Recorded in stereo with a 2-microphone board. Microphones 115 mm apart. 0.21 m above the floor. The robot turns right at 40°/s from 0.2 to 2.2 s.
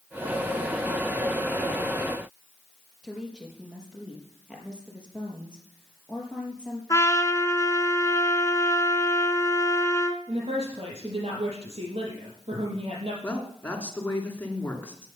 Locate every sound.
3.0 s a woman speaking: 5° right (ahead or behind), 4.5 m
6.9 s a trumpet: 30° left (ahead or behind), 0.8 m
10.3 s a woman speaking: 55° right (ahead or behind), 5 m
13.2 s a woman speaking: 15° left (ahead or behind), 3 m